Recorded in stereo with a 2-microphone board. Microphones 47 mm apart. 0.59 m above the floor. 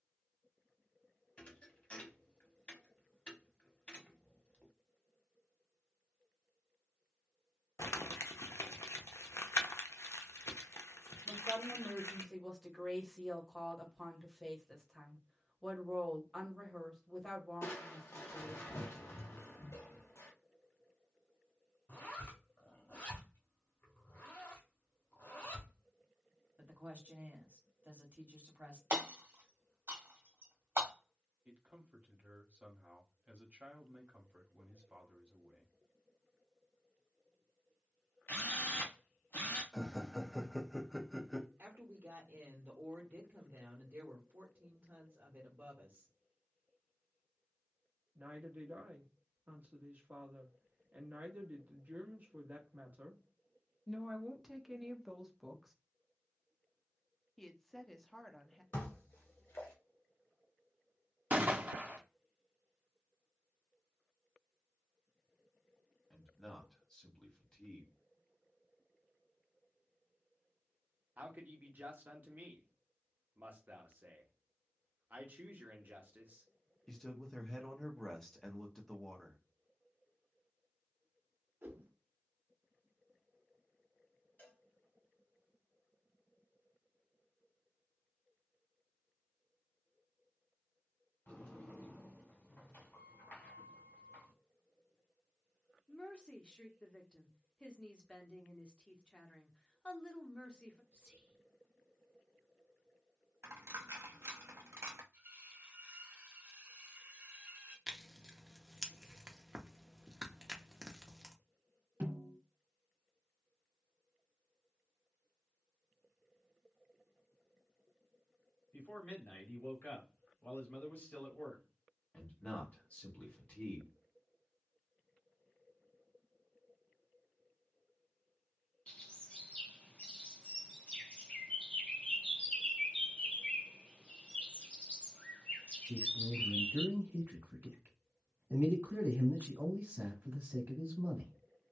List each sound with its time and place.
1.4 s a thud: 30° left (ahead or behind), 0.9 m
7.8 s crumpling: 75° left (ahead or behind), 0.6 m
11.2 s a woman speaking: 10° left (ahead or behind), 1.3 m
17.6 s crushing: 70° left (ahead or behind), 0.9 m
21.9 s a zipper: 40° left (ahead or behind), 1.6 m
26.6 s a woman speaking: 30° right (ahead or behind), 1.2 m
28.9 s hammering: 60° right (ahead or behind), 1.3 m
31.4 s a man speaking: 30° right (ahead or behind), 1.5 m
38.3 s a drill: 55° left (ahead or behind), 1.4 m
39.7 s laughter: centre (ahead or behind), 0.7 m
41.6 s a woman speaking: 40° right (ahead or behind), 1.4 m
48.1 s a woman speaking: 40° right (ahead or behind), 1.2 m
53.9 s a woman speaking: 5° right (ahead or behind), 0.7 m
57.4 s a woman speaking: 5° left (ahead or behind), 0.6 m
58.7 s dishes clattering: 65° left (ahead or behind), 1.2 m
61.3 s a gunshot: 35° right (ahead or behind), 0.7 m
66.1 s a man speaking: 20° left (ahead or behind), 1.4 m
71.2 s a man speaking: 40° right (ahead or behind), 1.0 m
76.9 s a man speaking: 10° left (ahead or behind), 0.7 m
81.6 s a whoosh: 50° right (ahead or behind), 0.8 m
84.4 s a cowbell: 40° left (ahead or behind), 1.7 m
91.3 s a sliding door: 45° left (ahead or behind), 1.6 m
95.9 s a woman speaking: 20° left (ahead or behind), 0.9 m
100.9 s whispering: 30° right (ahead or behind), 0.9 m
103.4 s a dropped coin: 70° right (ahead or behind), 0.8 m
105.1 s cutlery clinking: 50° right (ahead or behind), 1.4 m
107.9 s tearing paper: 15° right (ahead or behind), 0.7 m
112.0 s a snare drum: 70° right (ahead or behind), 1.3 m
118.7 s a man speaking: 45° left (ahead or behind), 1.7 m
122.1 s a man speaking: 30° left (ahead or behind), 1.8 m
128.9 s a bird: 25° left (ahead or behind), 0.6 m
135.8 s a man speaking: 55° right (ahead or behind), 1.4 m